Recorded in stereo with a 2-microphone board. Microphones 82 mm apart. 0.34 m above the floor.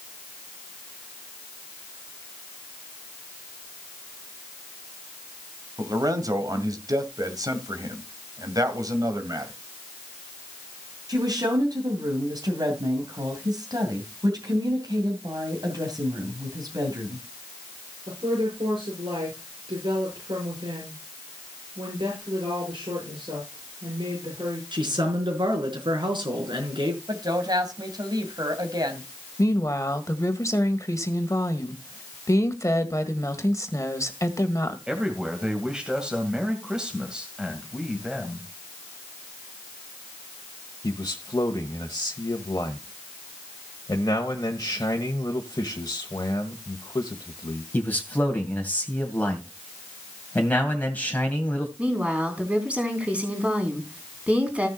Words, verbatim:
But Lorenzo, on his deathbed, sent for him, and that was another matter. She was shown into the room Mister Redmayne called his study, which communicated by a dressing room with his bedroom. A further force of life developed from within, when death lit all the shortness up and made the hurry. She summoned a varlet of her household and gave... But don't ask me to leave her again. Meanwhile, the rivers are increasing in volume, being fed by the melting snows at their mouth. Everywhere they wished us a Merry Christmas, and we them. He was floating in a sea of light, and now and then shining little fishes swam inquisitively. He was floating in a sea of light, and now and then shining little... Meanwhile, the rivers are increasing in volume, being fed...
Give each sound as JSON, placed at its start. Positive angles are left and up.
{"t": 5.8, "sound": "a man speaking", "side_deg": -50, "distance_m": 2.0}
{"t": 11.1, "sound": "a woman speaking", "side_deg": -55, "distance_m": 2.5}
{"t": 18.1, "sound": "a woman speaking", "side_deg": -80, "distance_m": 7.5}
{"t": 24.7, "sound": "a man speaking", "side_deg": -75, "distance_m": 5.0}
{"t": 27.1, "sound": "a woman speaking", "side_deg": -60, "distance_m": 2.5}
{"t": 29.4, "sound": "a woman speaking", "side_deg": 40, "distance_m": 1.6}
{"t": 34.9, "sound": "a man speaking", "side_deg": -10, "distance_m": 2.5}
{"t": 40.8, "sound": "a man speaking", "side_deg": 50, "distance_m": 1.2}
{"t": 47.7, "sound": "a man speaking", "side_deg": 20, "distance_m": 2.0}
{"t": 51.8, "sound": "a woman speaking", "side_deg": -15, "distance_m": 3.5}